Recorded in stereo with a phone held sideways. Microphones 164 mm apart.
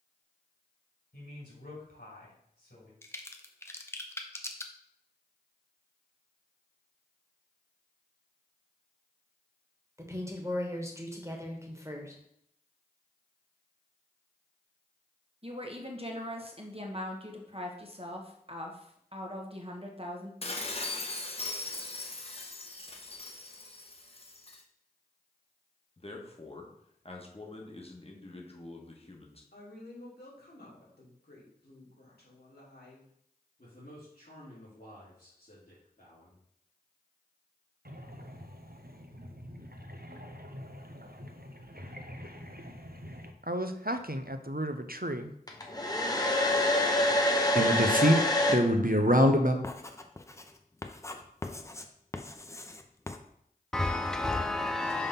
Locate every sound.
1.1 s a man speaking: 75° left (ahead or behind), 3.5 m
3.0 s a crack: 15° left (ahead or behind), 0.6 m
10.0 s a woman speaking: 15° right (ahead or behind), 1.3 m
15.4 s a woman speaking: 35° right (ahead or behind), 1.2 m
20.4 s dishes clattering: 40° left (ahead or behind), 0.9 m
26.0 s a man speaking: 35° left (ahead or behind), 1.2 m
29.5 s a woman speaking: 75° left (ahead or behind), 2.5 m
33.6 s a man speaking: 65° left (ahead or behind), 2.5 m
37.9 s breathing: 70° right (ahead or behind), 0.6 m
43.4 s a man speaking: 65° right (ahead or behind), 0.5 m
45.5 s a hair dryer: 25° left (ahead or behind), 0.9 m
47.5 s a man speaking: 60° right (ahead or behind), 0.7 m
49.6 s writing: 15° left (ahead or behind), 0.5 m
53.7 s a chime: 5° left (ahead or behind), 0.6 m